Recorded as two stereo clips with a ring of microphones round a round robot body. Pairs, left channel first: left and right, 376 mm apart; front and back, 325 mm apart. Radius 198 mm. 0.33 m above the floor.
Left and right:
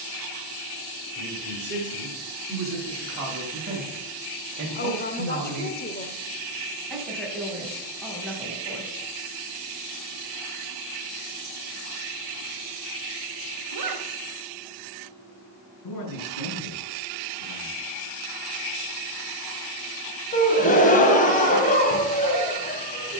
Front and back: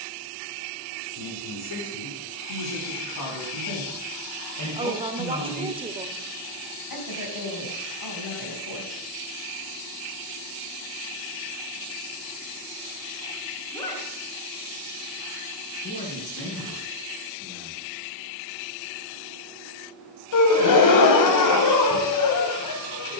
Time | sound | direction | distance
1.1 | a man speaking | 10° right | 3.5 m
4.8 | a woman speaking | 120° left | 1.1 m
6.9 | a woman speaking | straight ahead | 3.5 m
13.7 | a woman speaking | 80° right | 2 m
15.8 | a man speaking | 55° left | 4.5 m
20.3 | a gasp | 20° left | 1.4 m